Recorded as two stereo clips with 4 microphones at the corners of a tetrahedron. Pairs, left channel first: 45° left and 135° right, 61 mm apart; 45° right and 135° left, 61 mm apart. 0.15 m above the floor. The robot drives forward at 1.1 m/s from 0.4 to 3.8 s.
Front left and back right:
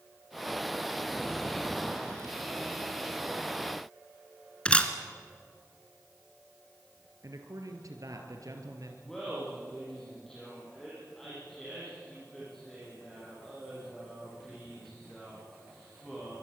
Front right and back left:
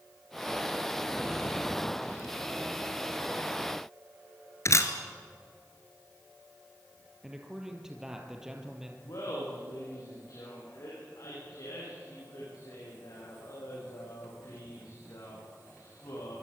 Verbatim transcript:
And according to that, the gentleman... Well, ladies and gentlemen, I guess you could say that uh, the piece of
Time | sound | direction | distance
4.7 | a camera shutter | 25° right | 1.9 m
7.2 | a man speaking | 145° right | 3.5 m
9.1 | laughter | 40° right | 8.5 m